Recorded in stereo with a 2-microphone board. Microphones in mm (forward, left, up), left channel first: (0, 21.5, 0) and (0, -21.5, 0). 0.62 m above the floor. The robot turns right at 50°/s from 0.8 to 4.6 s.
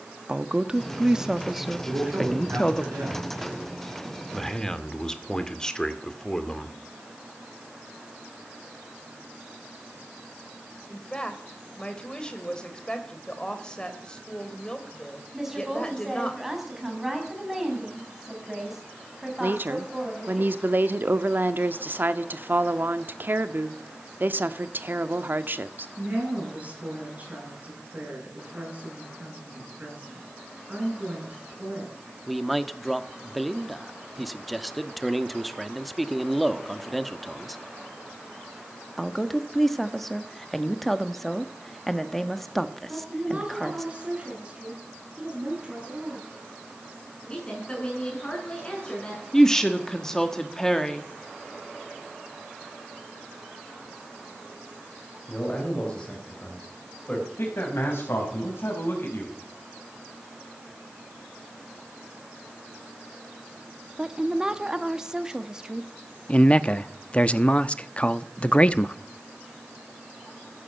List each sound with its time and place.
0.3 s a woman speaking: 20° right (ahead or behind), 0.8 m; by 2.8 s 20° left (ahead or behind), 0.8 m
1.8 s a man speaking: 140° right, 9.5 m; by 3.3 s 70° right, 9.5 m
4.3 s a man speaking: 5° left (ahead or behind), 1.6 m; by 6.8 s 15° left (ahead or behind), 1.6 m
10.9 s a woman speaking: 20° left (ahead or behind), 2.5 m
15.3 s a woman speaking: 10° right (ahead or behind), 5 m
19.4 s a woman speaking: 50° right (ahead or behind), 0.9 m
26.0 s a woman speaking: 35° right (ahead or behind), 9.5 m
32.3 s a man speaking: centre (ahead or behind), 1.0 m
39.0 s a woman speaking: 5° left (ahead or behind), 0.9 m
42.9 s a woman speaking: 25° right (ahead or behind), 6 m
47.2 s a woman speaking: 25° left (ahead or behind), 7.5 m
49.3 s a woman speaking: 15° left (ahead or behind), 1.3 m
55.3 s a man speaking: 25° left (ahead or behind), 4.5 m
57.4 s a man speaking: 65° left (ahead or behind), 4 m
64.0 s a woman speaking: 15° right (ahead or behind), 0.9 m
66.3 s a man speaking: 30° left (ahead or behind), 0.6 m